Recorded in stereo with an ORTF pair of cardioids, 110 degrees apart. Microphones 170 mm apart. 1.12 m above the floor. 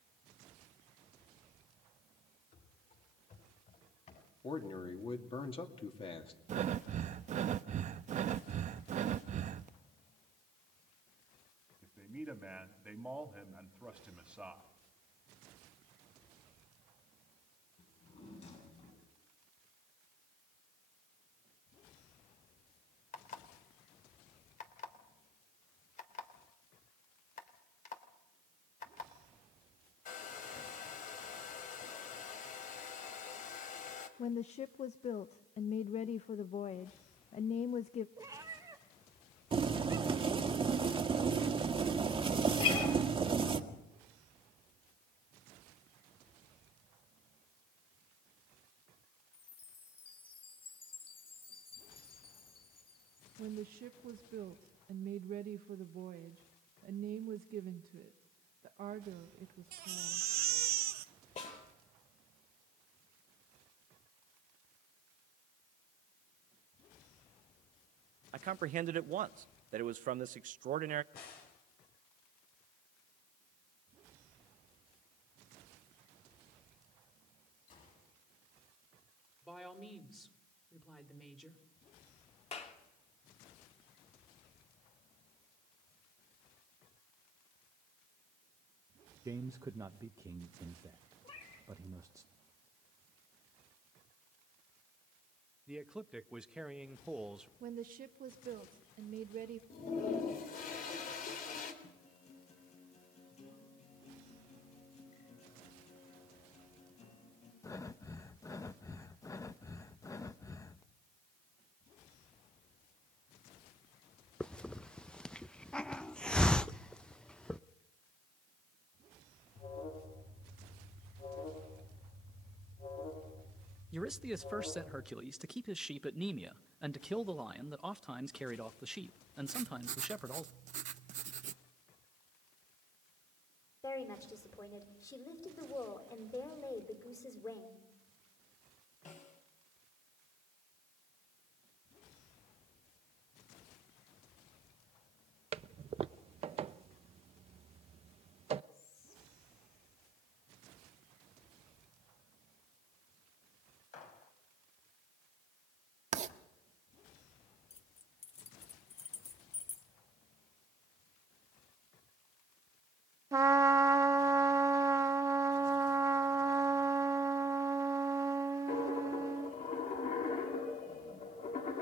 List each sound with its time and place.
2.5 s running footsteps: 50° left, 8.5 m; by 4.2 s 45° left, 9.5 m
4.4 s a man speaking: 35° left, 2.5 m
6.5 s breathing: 45° right, 0.8 m
11.8 s a man speaking: 5° right, 2.5 m
17.8 s a drawer: 40° left, 7 m
23.1 s an alarm clock: 50° left, 3 m
30.1 s a hair dryer: 55° left, 2.5 m
34.2 s a woman speaking: 40° left, 0.7 m
38.2 s a cat meowing: 20° right, 1.9 m
39.5 s boiling: 30° right, 2.0 m
42.6 s a guitar: 30° left, 5 m
49.3 s a chime: 35° left, 3 m
53.4 s a woman speaking: 65° right, 1.0 m
59.7 s a baby crying: 65° right, 0.8 m
61.4 s a snare drum: 45° left, 8 m
68.3 s a man speaking: 55° right, 0.5 m
71.1 s a crack: 70° left, 6 m
77.7 s a gunshot: 55° left, 8.5 m
79.4 s a woman speaking: straight ahead, 2.5 m
82.5 s a clap: 40° left, 2.5 m
89.2 s a man speaking: 20° right, 0.8 m
91.2 s a cat meowing: 35° left, 3 m
95.7 s a man speaking: 5° right, 1.0 m
97.6 s a woman speaking: 55° right, 1.6 m
99.7 s a toilet flushing: 55° left, 3.5 m
101.8 s a guitar: 45° left, 9.5 m
107.6 s breathing: 20° left, 0.9 m
114.4 s a hiss: 5° left, 0.5 m
119.5 s an alarm: 60° left, 4.5 m
123.9 s a man speaking: 5° right, 0.7 m
129.5 s writing: 45° right, 0.7 m
133.8 s a woman speaking: 20° left, 3.5 m
139.1 s a snare drum: 45° left, 4.5 m
145.5 s a toilet flushing: 40° right, 0.6 m
148.7 s whispering: 65° left, 3 m
153.9 s a gunshot: 50° left, 3 m
156.1 s writing: 45° right, 1.3 m
157.7 s keys jangling: 40° left, 1.7 m
163.3 s a trumpet: 20° right, 1.0 m
168.7 s a dropped coin: 50° left, 8 m